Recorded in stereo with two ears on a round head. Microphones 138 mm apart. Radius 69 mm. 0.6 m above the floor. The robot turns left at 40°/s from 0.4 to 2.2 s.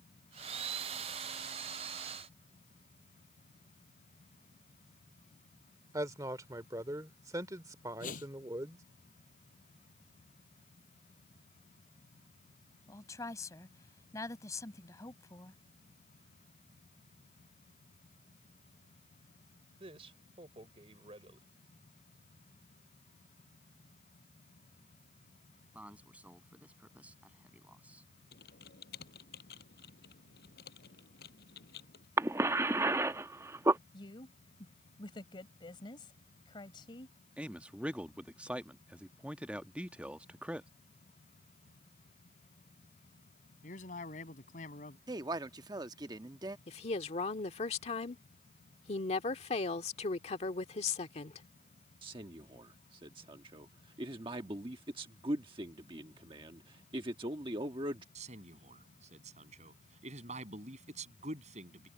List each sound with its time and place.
5.9 s a woman speaking: 20° right (ahead or behind)
8.0 s a whoosh: 60° left (ahead or behind)
12.9 s a woman speaking: 20° left (ahead or behind)
19.8 s a man speaking: 40° right (ahead or behind)
25.7 s a man speaking: 10° right (ahead or behind)
28.3 s typing on a keyboard: 65° left (ahead or behind)
32.2 s a cough: 15° right (ahead or behind)
33.9 s a woman speaking: 30° left (ahead or behind)
37.4 s a man speaking: 10° right (ahead or behind)
43.6 s a man speaking: 50° left (ahead or behind)
45.1 s a woman speaking: 25° right (ahead or behind)
46.7 s a woman speaking: 45° left (ahead or behind)
52.0 s a man speaking: 35° right (ahead or behind)
58.1 s a man speaking: 45° right (ahead or behind)